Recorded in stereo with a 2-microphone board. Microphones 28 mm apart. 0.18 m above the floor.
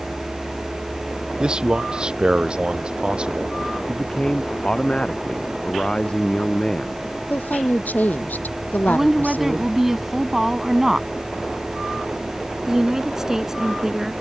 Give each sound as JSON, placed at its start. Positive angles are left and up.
{"t": 1.4, "sound": "a man speaking", "side_deg": -30}
{"t": 3.9, "sound": "a man speaking", "side_deg": 35}
{"t": 7.3, "sound": "a woman speaking", "side_deg": 80}
{"t": 8.9, "sound": "a woman speaking", "side_deg": -15}
{"t": 12.7, "sound": "a woman speaking", "side_deg": -20}